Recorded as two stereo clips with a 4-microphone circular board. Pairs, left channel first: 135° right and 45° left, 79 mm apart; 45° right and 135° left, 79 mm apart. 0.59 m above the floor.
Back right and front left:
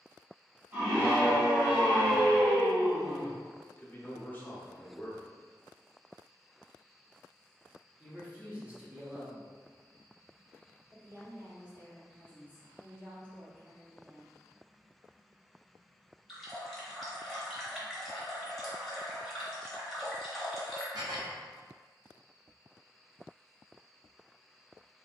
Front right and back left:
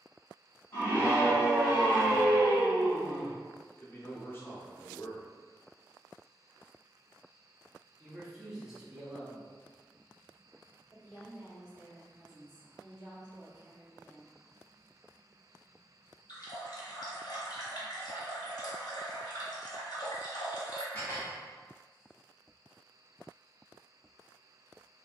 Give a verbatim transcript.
Could be no worse off than they were. He refuses to be alone. But the young man was there in presence when John's boy carried him down.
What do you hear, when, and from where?
0.7 s a scream: 10° right, 1.5 m; by 3.3 s 115° left, 1.6 m
3.8 s a man speaking: 80° right, 0.6 m
8.0 s a man speaking: 75° left, 0.8 m
10.9 s a woman speaking: 5° left, 1.1 m
16.3 s a running tap: 45° right, 0.8 m
20.9 s dishes clattering: 20° left, 0.8 m